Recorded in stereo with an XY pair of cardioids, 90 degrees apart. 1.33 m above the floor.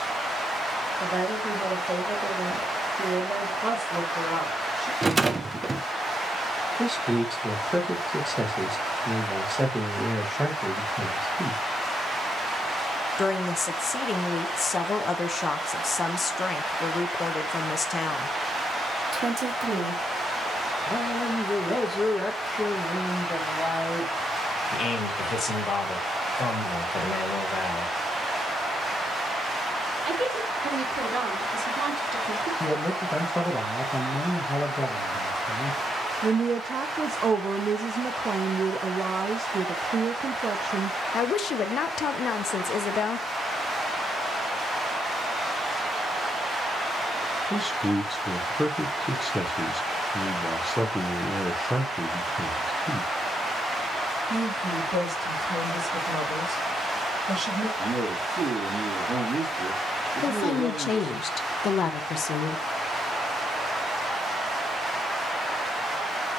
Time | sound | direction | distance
1.0 | a woman speaking | 15° right | 2 m
3.6 | a woman speaking | 10° right | 1.9 m
5.0 | a rattle | 25° right | 0.6 m
6.8 | a man speaking | 5° right | 1.3 m
13.2 | a woman speaking | 45° left | 0.9 m
19.1 | a woman speaking | 50° right | 1.9 m
20.9 | a man speaking | 25° left | 1.1 m
24.7 | a man speaking | 60° left | 1.9 m
30.1 | a woman speaking | 60° right | 2.5 m
32.6 | a man speaking | 20° left | 1.1 m
36.2 | a woman speaking | 45° right | 0.6 m
41.1 | a woman speaking | 70° left | 0.5 m
47.5 | a man speaking | 10° left | 0.9 m
54.3 | a woman speaking | 35° right | 3 m
57.8 | a man speaking | 30° right | 2.5 m
60.2 | a woman speaking | 65° left | 0.7 m